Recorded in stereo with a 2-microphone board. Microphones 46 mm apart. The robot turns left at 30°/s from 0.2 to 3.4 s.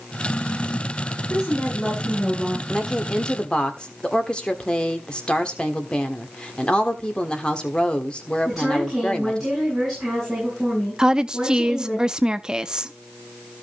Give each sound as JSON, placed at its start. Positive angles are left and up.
{"t": 1.3, "sound": "a woman speaking", "azimuth_deg": 55, "distance_m": 6.5}
{"t": 2.7, "sound": "a woman speaking", "side_deg": 0, "distance_m": 1.7}
{"t": 8.4, "sound": "a woman speaking", "side_deg": -10, "distance_m": 8.0}
{"t": 11.0, "sound": "a woman speaking", "side_deg": -20, "distance_m": 0.6}